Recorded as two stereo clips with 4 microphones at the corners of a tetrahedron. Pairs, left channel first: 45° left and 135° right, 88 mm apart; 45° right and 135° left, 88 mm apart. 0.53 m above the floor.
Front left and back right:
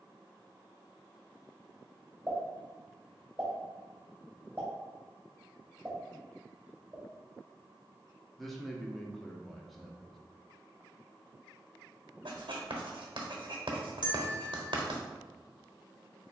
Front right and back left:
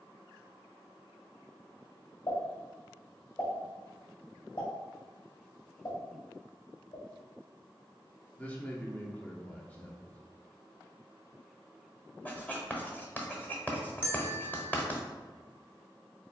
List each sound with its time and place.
2.3 s a pop: 70° right, 2 m
8.4 s a man speaking: 45° right, 0.6 m
12.2 s writing: 115° right, 1.0 m
14.0 s a bell: 20° left, 0.9 m